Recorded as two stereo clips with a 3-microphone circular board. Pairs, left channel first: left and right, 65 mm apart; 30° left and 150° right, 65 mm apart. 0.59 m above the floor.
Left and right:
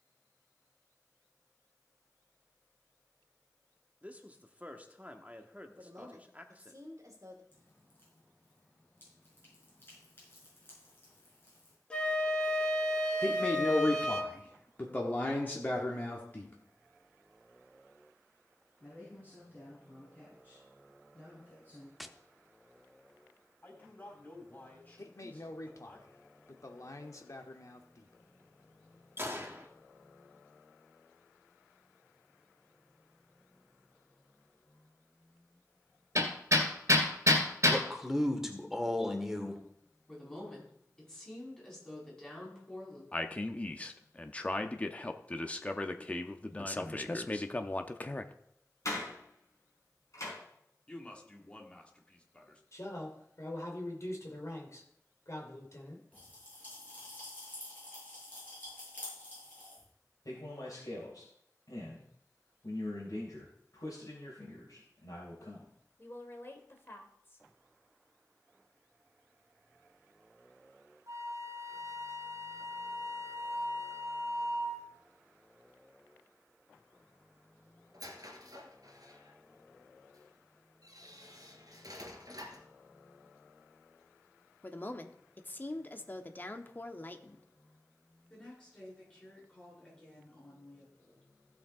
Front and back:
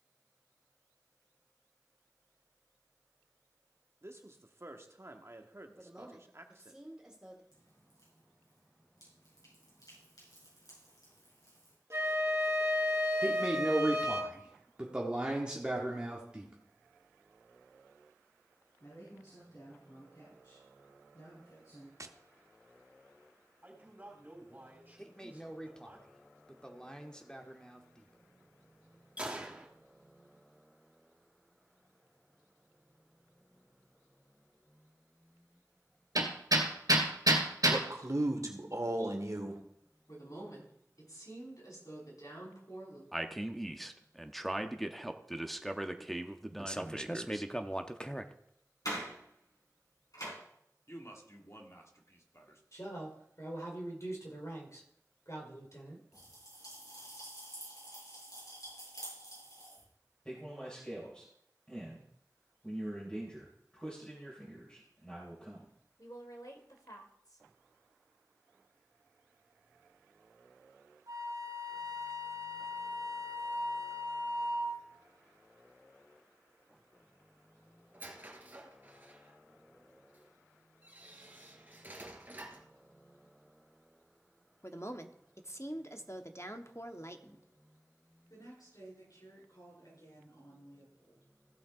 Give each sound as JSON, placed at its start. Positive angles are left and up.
{"t": 4.0, "sound": "a man speaking", "azimuth_deg": -145, "distance_m": 1.0}
{"t": 5.8, "sound": "a woman speaking", "azimuth_deg": -75, "distance_m": 1.9}
{"t": 7.5, "sound": "dripping", "azimuth_deg": 35, "distance_m": 5.5}
{"t": 11.9, "sound": "a flute", "azimuth_deg": 165, "distance_m": 2.0}
{"t": 13.2, "sound": "a man speaking", "azimuth_deg": 140, "distance_m": 1.3}
{"t": 18.8, "sound": "a man speaking", "azimuth_deg": 30, "distance_m": 5.0}
{"t": 22.0, "sound": "tapping", "azimuth_deg": 180, "distance_m": 0.5}
{"t": 23.6, "sound": "a man speaking", "azimuth_deg": 150, "distance_m": 4.0}
{"t": 25.0, "sound": "a man speaking", "azimuth_deg": 105, "distance_m": 1.2}
{"t": 29.2, "sound": "a gunshot", "azimuth_deg": -95, "distance_m": 1.4}
{"t": 36.1, "sound": "hammering", "azimuth_deg": -130, "distance_m": 2.5}
{"t": 37.7, "sound": "a man speaking", "azimuth_deg": -170, "distance_m": 1.6}
{"t": 40.1, "sound": "a woman speaking", "azimuth_deg": 10, "distance_m": 5.5}
{"t": 43.1, "sound": "a man speaking", "azimuth_deg": 115, "distance_m": 0.7}
{"t": 46.6, "sound": "a man speaking", "azimuth_deg": 85, "distance_m": 0.6}
{"t": 48.9, "sound": "a door slam", "azimuth_deg": 55, "distance_m": 4.5}
{"t": 50.9, "sound": "a man speaking", "azimuth_deg": 25, "distance_m": 1.6}
{"t": 52.7, "sound": "a man speaking", "azimuth_deg": 60, "distance_m": 2.5}
{"t": 56.1, "sound": "a pop", "azimuth_deg": 25, "distance_m": 7.5}
{"t": 60.2, "sound": "a man speaking", "azimuth_deg": 105, "distance_m": 3.0}
{"t": 66.0, "sound": "a woman speaking", "azimuth_deg": 40, "distance_m": 1.8}
{"t": 71.1, "sound": "a flute", "azimuth_deg": -125, "distance_m": 2.5}
{"t": 77.9, "sound": "a squeak", "azimuth_deg": -90, "distance_m": 1.7}
{"t": 84.6, "sound": "a woman speaking", "azimuth_deg": 45, "distance_m": 0.8}
{"t": 88.3, "sound": "a woman speaking", "azimuth_deg": 20, "distance_m": 7.0}